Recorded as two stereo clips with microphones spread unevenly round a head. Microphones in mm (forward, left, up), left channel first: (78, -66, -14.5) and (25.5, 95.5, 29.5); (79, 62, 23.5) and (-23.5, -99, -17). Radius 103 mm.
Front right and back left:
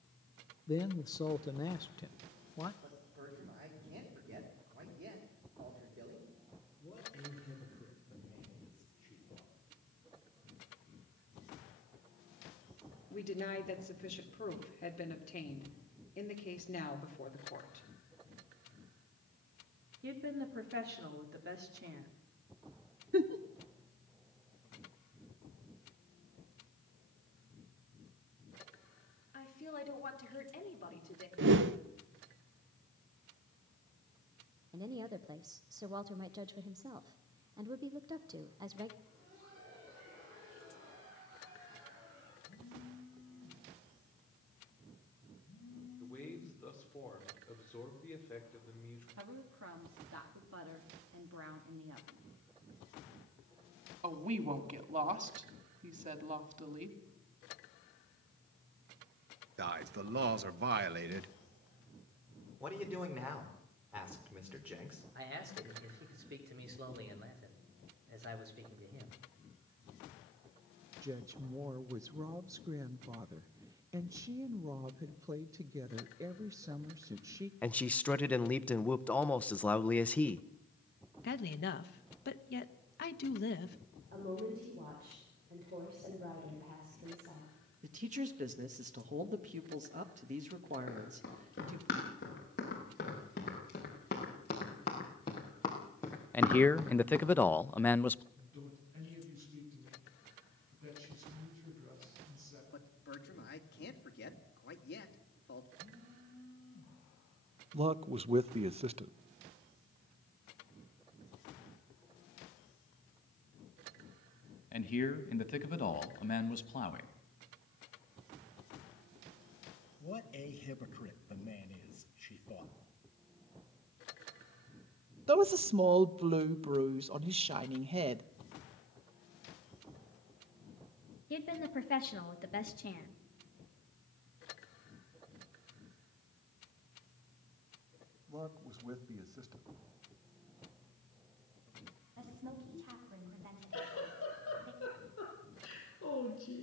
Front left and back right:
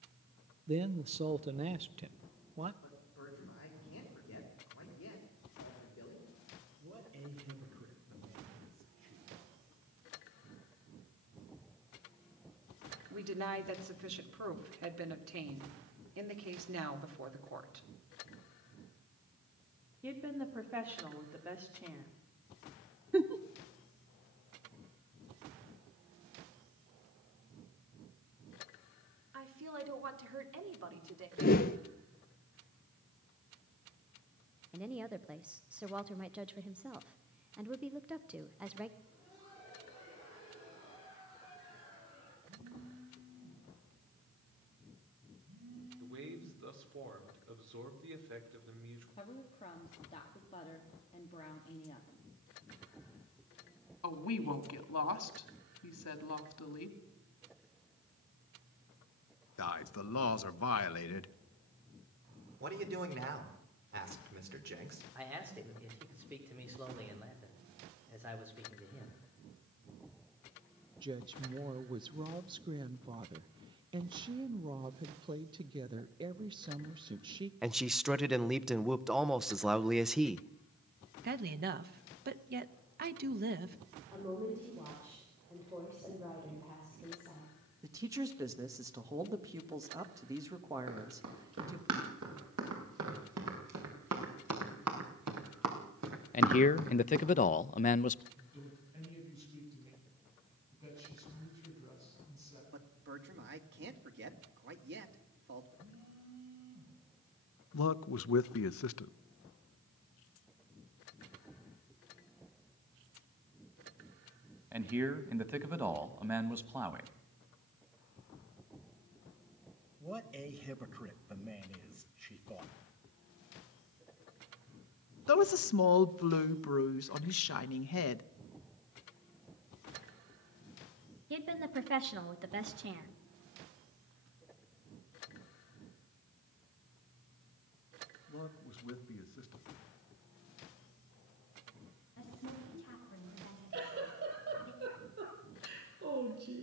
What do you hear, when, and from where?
0.7 s a man speaking: 115° right, 0.6 m
2.8 s a man speaking: 85° left, 4 m
6.8 s a man speaking: 145° right, 3 m
13.1 s a woman speaking: 130° right, 2.5 m
20.0 s a woman speaking: 155° left, 2.5 m
23.1 s a giggle: 150° left, 0.9 m
29.3 s a woman speaking: 125° right, 3 m
31.4 s a whoosh: 105° left, 0.7 m
34.7 s a woman speaking: 175° right, 0.7 m
39.0 s laughter: 165° left, 9 m
42.5 s a phone buzzing: 100° right, 8 m
46.0 s a man speaking: 150° right, 3.5 m
49.2 s a woman speaking: 125° left, 1.7 m
54.0 s a woman speaking: 60° left, 2.5 m
59.6 s a man speaking: 80° left, 0.9 m
62.6 s a man speaking: 165° right, 3 m
65.2 s a man speaking: 155° left, 3 m
71.0 s a woman speaking: 170° right, 0.7 m
77.6 s a man speaking: 70° right, 0.7 m
81.2 s a woman speaking: 90° right, 1.1 m
84.1 s a woman speaking: 160° left, 5 m
87.8 s a man speaking: 170° left, 1.5 m
90.9 s running footsteps: 120° right, 9 m; by 97.3 s 175° left, 2.5 m
96.3 s a man speaking: straight ahead, 0.5 m
98.4 s a man speaking: 165° left, 10 m
102.7 s a man speaking: 100° right, 2 m
105.8 s a phone buzzing: 145° right, 9.5 m
107.7 s a man speaking: 45° left, 0.6 m
114.7 s a man speaking: 50° right, 1.7 m
120.0 s a man speaking: 45° right, 1.4 m
125.3 s a woman speaking: 50° left, 0.7 m
131.3 s a woman speaking: 110° right, 1.8 m
138.3 s a man speaking: 35° left, 1.5 m
142.2 s a woman speaking: 95° left, 5 m
143.7 s a giggle: 90° right, 7 m